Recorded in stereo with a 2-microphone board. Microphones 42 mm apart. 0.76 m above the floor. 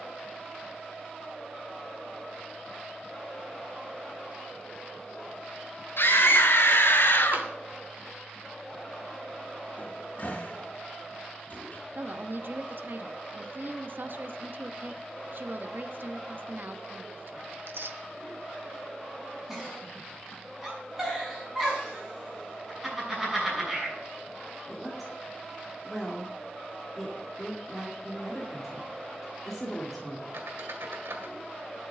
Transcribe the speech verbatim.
Hello, I need you at the table. And flinging the sorceress into a pit, she rolled a great stone across the mouth and kissed her. What? Well, it looked like any other country. The civil rights movement.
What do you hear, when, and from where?
6.0 s a scream: 75° left (ahead or behind), 3.5 m; by 7.5 s 50° left (ahead or behind), 1.7 m
7.3 s tapping: 45° right (ahead or behind), 2.5 m
9.8 s a cupboard door: 35° left (ahead or behind), 4.5 m
11.9 s a woman speaking: 55° right (ahead or behind), 0.9 m
17.5 s tearing paper: 65° right (ahead or behind), 1.0 m
19.5 s a giggle: 10° right (ahead or behind), 7 m
24.7 s a woman speaking: 5° left (ahead or behind), 2.5 m
30.3 s a squeak: 75° right (ahead or behind), 2 m